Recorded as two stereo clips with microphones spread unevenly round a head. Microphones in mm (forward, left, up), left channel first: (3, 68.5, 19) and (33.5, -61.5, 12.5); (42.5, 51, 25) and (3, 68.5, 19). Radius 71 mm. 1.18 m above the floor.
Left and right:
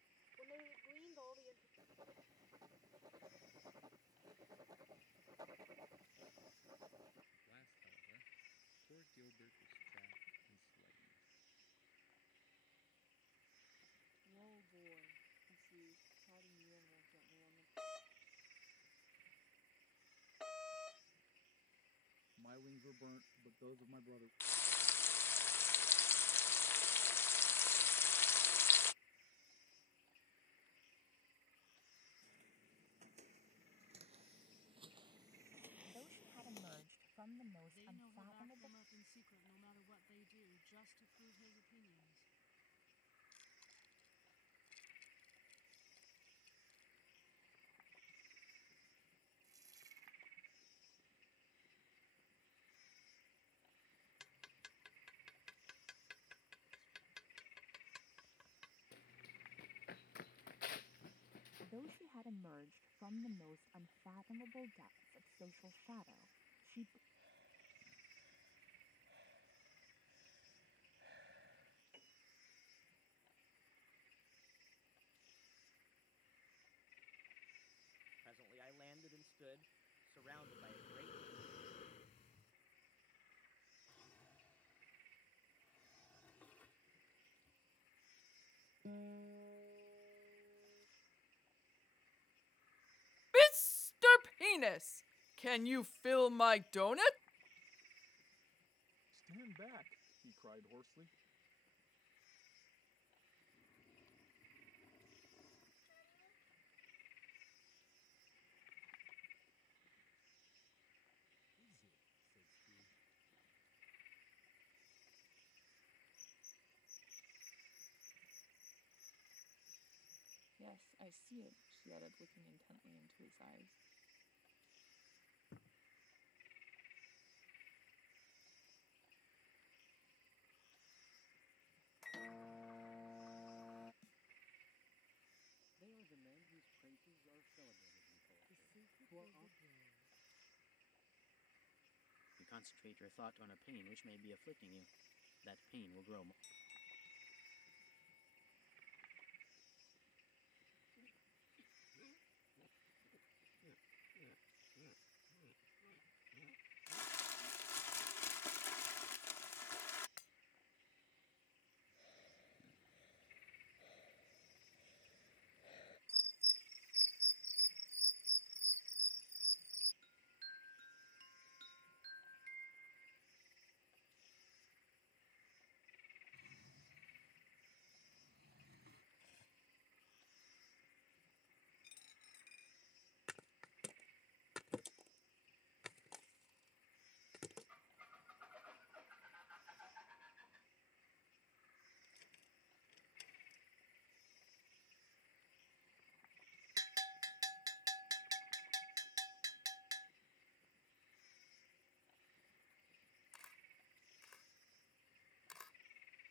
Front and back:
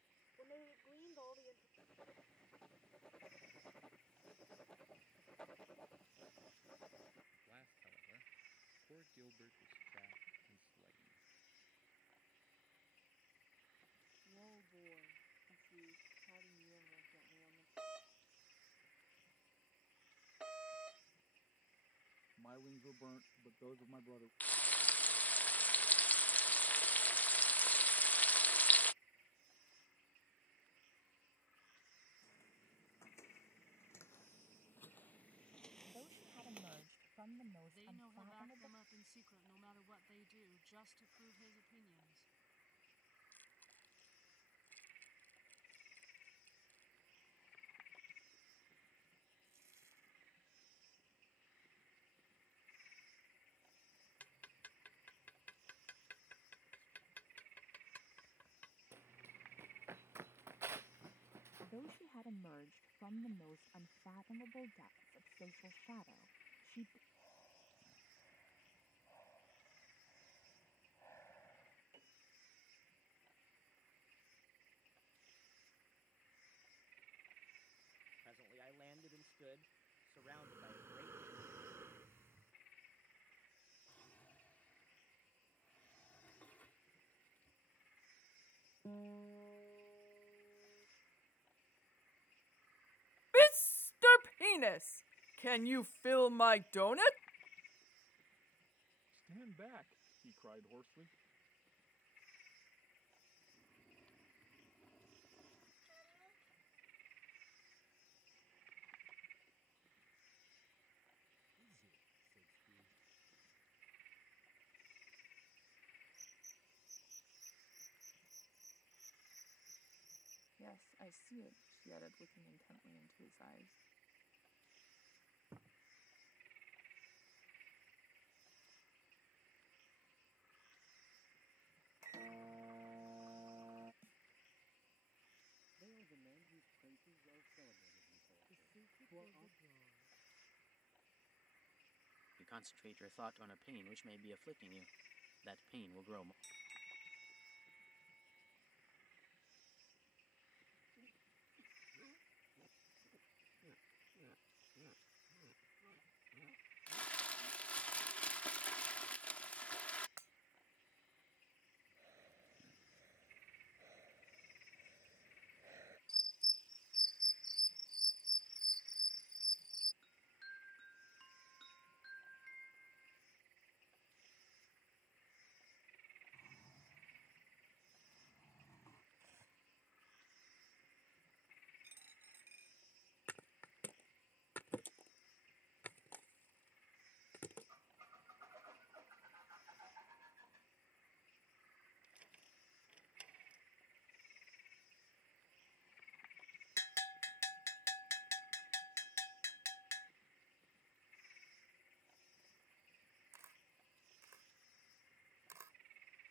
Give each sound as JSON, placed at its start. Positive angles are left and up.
{"t": 0.4, "sound": "a woman speaking", "azimuth_deg": 5}
{"t": 1.8, "sound": "writing", "azimuth_deg": -90}
{"t": 7.3, "sound": "a man speaking", "azimuth_deg": 100}
{"t": 14.2, "sound": "a woman speaking", "azimuth_deg": -140}
{"t": 17.8, "sound": "a doorbell", "azimuth_deg": -155}
{"t": 22.4, "sound": "a man speaking", "azimuth_deg": -85}
{"t": 24.4, "sound": "frying", "azimuth_deg": 30}
{"t": 32.2, "sound": "footsteps", "azimuth_deg": -40}
{"t": 35.9, "sound": "a woman speaking", "azimuth_deg": -150}
{"t": 37.7, "sound": "a woman speaking", "azimuth_deg": 70}
{"t": 43.3, "sound": "chewing", "azimuth_deg": 20}
{"t": 49.4, "sound": "a dropped coin", "azimuth_deg": -145}
{"t": 54.2, "sound": "ticking", "azimuth_deg": 10}
{"t": 58.9, "sound": "running footsteps", "azimuth_deg": 130}
{"t": 61.6, "sound": "a woman speaking", "azimuth_deg": -5}
{"t": 67.1, "sound": "breathing", "azimuth_deg": -90}
{"t": 71.9, "sound": "a piano", "azimuth_deg": -155}
{"t": 78.2, "sound": "a man speaking", "azimuth_deg": -155}
{"t": 80.2, "sound": "breathing", "azimuth_deg": 145}
{"t": 83.9, "sound": "a drawer", "azimuth_deg": 25}
{"t": 88.8, "sound": "a guitar", "azimuth_deg": -70}
{"t": 93.3, "sound": "a shout", "azimuth_deg": 10}
{"t": 99.1, "sound": "a man speaking", "azimuth_deg": -140}
{"t": 103.5, "sound": "snoring", "azimuth_deg": 35}
{"t": 105.8, "sound": "a child speaking", "azimuth_deg": 85}
{"t": 111.6, "sound": "a man speaking", "azimuth_deg": 175}
{"t": 116.1, "sound": "a bird", "azimuth_deg": 60}
{"t": 120.6, "sound": "a woman speaking", "azimuth_deg": -30}
{"t": 125.5, "sound": "a thud", "azimuth_deg": 120}
{"t": 132.0, "sound": "a microwave", "azimuth_deg": -170}
{"t": 134.0, "sound": "a snare drum", "azimuth_deg": 115}
{"t": 135.8, "sound": "a man speaking", "azimuth_deg": -160}
{"t": 138.5, "sound": "a woman speaking", "azimuth_deg": -115}
{"t": 142.4, "sound": "a man speaking", "azimuth_deg": 75}
{"t": 146.4, "sound": "a bell", "azimuth_deg": 65}
{"t": 151.0, "sound": "a squeak", "azimuth_deg": 140}
{"t": 156.9, "sound": "crumpling", "azimuth_deg": 30}
{"t": 160.2, "sound": "breaking glass", "azimuth_deg": 140}
{"t": 161.9, "sound": "breathing", "azimuth_deg": 160}
{"t": 166.1, "sound": "a bird", "azimuth_deg": -95}
{"t": 170.0, "sound": "a chime", "azimuth_deg": -110}
{"t": 176.3, "sound": "a drawer", "azimuth_deg": -75}
{"t": 179.1, "sound": "cutlery clinking", "azimuth_deg": 145}
{"t": 181.8, "sound": "a dropped coin", "azimuth_deg": 120}
{"t": 183.3, "sound": "a thud", "azimuth_deg": 10}
{"t": 187.7, "sound": "a squeak", "azimuth_deg": -160}
{"t": 192.0, "sound": "keys jangling", "azimuth_deg": 95}
{"t": 196.8, "sound": "a bell", "azimuth_deg": -15}
{"t": 203.3, "sound": "a camera shutter", "azimuth_deg": -175}